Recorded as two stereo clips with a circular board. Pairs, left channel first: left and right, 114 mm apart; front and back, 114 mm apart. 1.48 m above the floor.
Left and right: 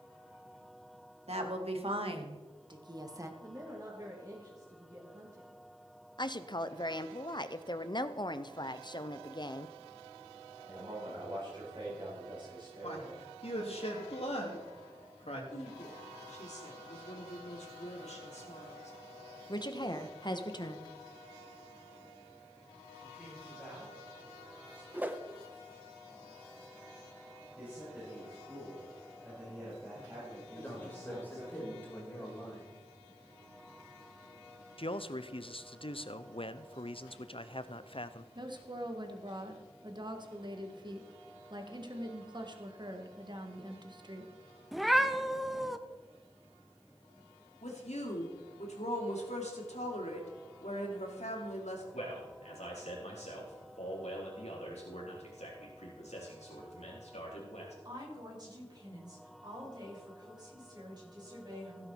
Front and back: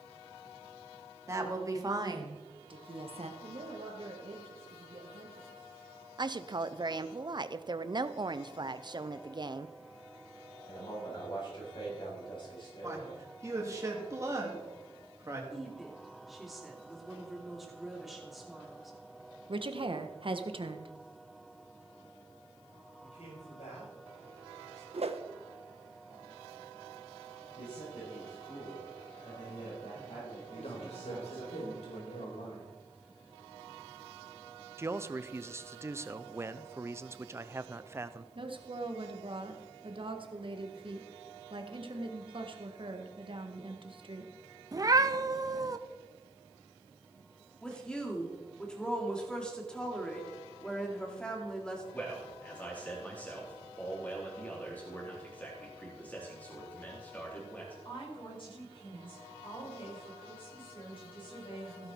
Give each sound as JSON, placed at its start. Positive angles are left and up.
{"t": 1.3, "sound": "a woman speaking", "azimuth_deg": -115, "distance_m": 2.0}
{"t": 3.4, "sound": "a woman speaking", "azimuth_deg": -155, "distance_m": 2.5}
{"t": 6.2, "sound": "a woman speaking", "azimuth_deg": 135, "distance_m": 0.6}
{"t": 10.7, "sound": "a man speaking", "azimuth_deg": -45, "distance_m": 7.5}
{"t": 12.8, "sound": "a man speaking", "azimuth_deg": 115, "distance_m": 3.0}
{"t": 15.5, "sound": "a woman speaking", "azimuth_deg": 90, "distance_m": 3.0}
{"t": 19.5, "sound": "a woman speaking", "azimuth_deg": 140, "distance_m": 1.2}
{"t": 23.0, "sound": "a man speaking", "azimuth_deg": -10, "distance_m": 7.5}
{"t": 24.9, "sound": "a whoosh", "azimuth_deg": -165, "distance_m": 0.8}
{"t": 27.6, "sound": "a man speaking", "azimuth_deg": -20, "distance_m": 7.0}
{"t": 30.5, "sound": "a man speaking", "azimuth_deg": 15, "distance_m": 5.0}
{"t": 34.8, "sound": "a man speaking", "azimuth_deg": 115, "distance_m": 0.7}
{"t": 38.4, "sound": "a woman speaking", "azimuth_deg": -140, "distance_m": 1.5}
{"t": 44.7, "sound": "a cat meowing", "azimuth_deg": 180, "distance_m": 0.7}
{"t": 47.6, "sound": "a woman speaking", "azimuth_deg": 80, "distance_m": 2.5}
{"t": 51.9, "sound": "a man speaking", "azimuth_deg": 75, "distance_m": 4.0}
{"t": 57.9, "sound": "a woman speaking", "azimuth_deg": -40, "distance_m": 8.0}